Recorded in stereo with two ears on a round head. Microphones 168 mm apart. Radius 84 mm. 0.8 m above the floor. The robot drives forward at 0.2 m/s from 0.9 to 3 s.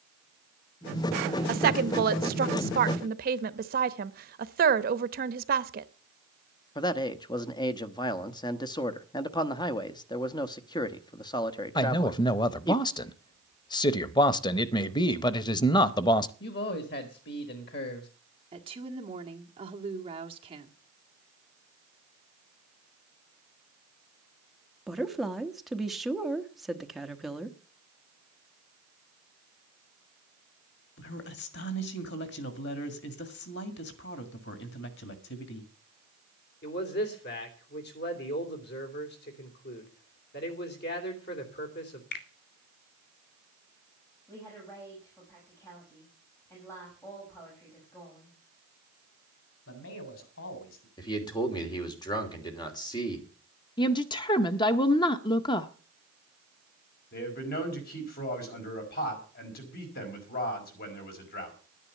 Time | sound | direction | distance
1.5 | a woman speaking | 50° right (ahead or behind) | 0.8 m
6.8 | a man speaking | 25° left (ahead or behind) | 0.9 m
11.8 | a man speaking | 20° left (ahead or behind) | 0.6 m
16.4 | a man speaking | 60° left (ahead or behind) | 1.5 m
18.5 | a woman speaking | 30° right (ahead or behind) | 1.7 m
24.9 | a woman speaking | centre (ahead or behind) | 1.1 m
31.0 | a woman speaking | 65° left (ahead or behind) | 1.9 m
36.6 | a man speaking | 60° left (ahead or behind) | 3 m
42.1 | a finger snap | 55° left (ahead or behind) | 1.5 m
44.3 | a woman speaking | 15° left (ahead or behind) | 5.5 m
49.7 | a man speaking | 75° left (ahead or behind) | 3.5 m
51.0 | a man speaking | 25° left (ahead or behind) | 3 m
53.8 | a woman speaking | 25° left (ahead or behind) | 0.7 m
57.1 | a man speaking | 55° left (ahead or behind) | 4.5 m